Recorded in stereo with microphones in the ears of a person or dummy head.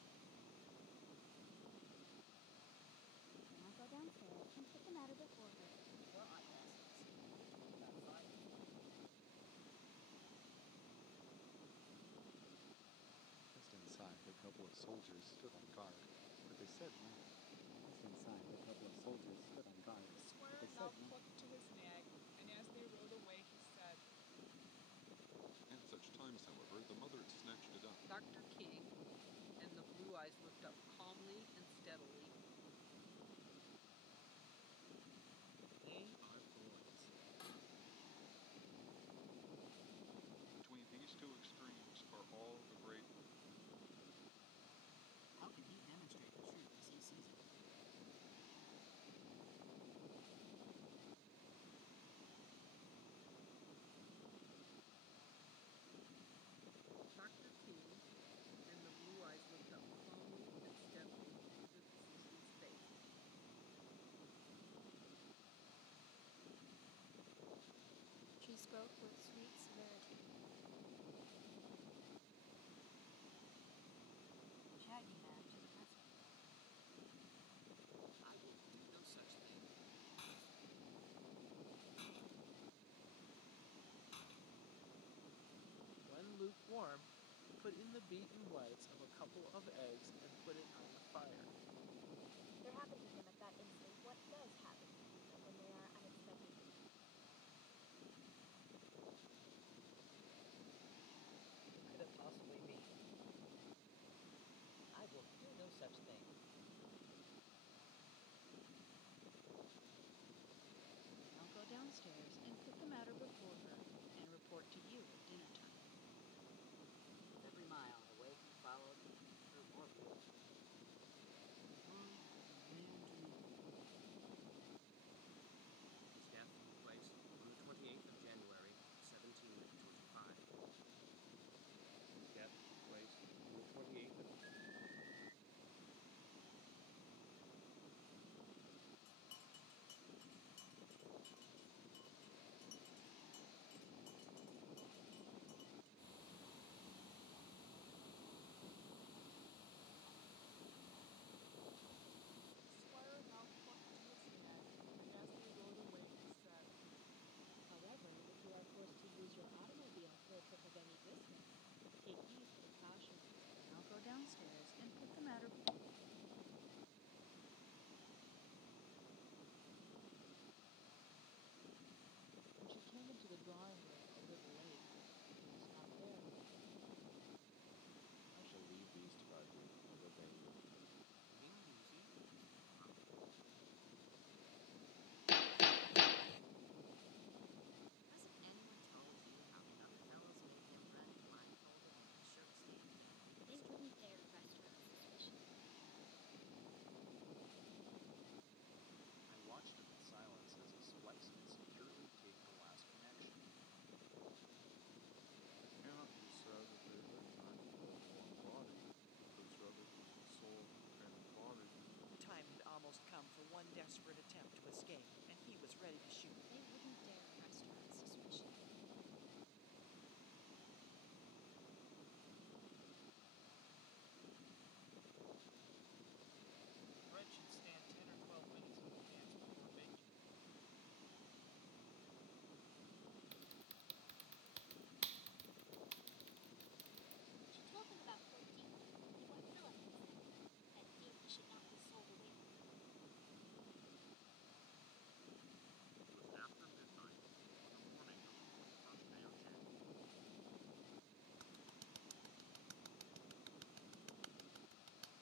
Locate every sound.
3.5 s a woman speaking: 20° left (ahead or behind)
6.0 s a woman speaking: 80° left
13.6 s a man speaking: centre (ahead or behind)
17.9 s a man speaking: 60° left (ahead or behind)
20.1 s a woman speaking: 35° left (ahead or behind)
25.7 s a man speaking: 35° left (ahead or behind)
28.1 s a woman speaking: 5° right (ahead or behind)
35.8 s a man speaking: 35° right (ahead or behind)
37.4 s a snare drum: 25° left (ahead or behind)
40.6 s a man speaking: 5° right (ahead or behind)
45.4 s a man speaking: 70° left (ahead or behind)
57.2 s a woman speaking: 20° right (ahead or behind)
68.4 s a woman speaking: 75° left (ahead or behind)
74.8 s a woman speaking: 10° left (ahead or behind)
78.2 s a man speaking: 80° right
80.2 s a rattle: 30° left (ahead or behind)
86.1 s a woman speaking: 70° left (ahead or behind)
92.6 s a woman speaking: 5° right (ahead or behind)
101.8 s a man speaking: 55° left (ahead or behind)
104.9 s a man speaking: 50° left (ahead or behind)
111.2 s a woman speaking: 35° left (ahead or behind)
117.3 s a man speaking: 30° left (ahead or behind)
121.7 s a man speaking: 35° right (ahead or behind)
126.2 s a man speaking: 60° right (ahead or behind)
132.2 s a man speaking: 45° right (ahead or behind)
134.4 s an alarm: 85° right
139.1 s a bell: 65° left (ahead or behind)
146.0 s ticking: 20° left (ahead or behind)
152.7 s a woman speaking: 25° right (ahead or behind)
157.7 s a woman speaking: 35° right (ahead or behind)
163.6 s a woman speaking: 60° left (ahead or behind)
165.7 s tapping: 40° left (ahead or behind)
172.6 s a woman speaking: 20° right (ahead or behind)
178.3 s a man speaking: 40° left (ahead or behind)
181.3 s a man speaking: 85° right
185.3 s hammering: 50° left (ahead or behind)
188.1 s a woman speaking: 70° right (ahead or behind)
193.5 s a woman speaking: 10° right (ahead or behind)
199.3 s a man speaking: 20° right (ahead or behind)
205.6 s a man speaking: 60° left (ahead or behind)
212.1 s a man speaking: 50° left (ahead or behind)
216.5 s a woman speaking: 80° left
227.0 s a man speaking: 90° left
233.3 s typing on a keyboard: 35° right (ahead or behind)
237.5 s a woman speaking: 35° left (ahead or behind)
246.1 s a man speaking: 85° right
251.4 s a clap: 80° right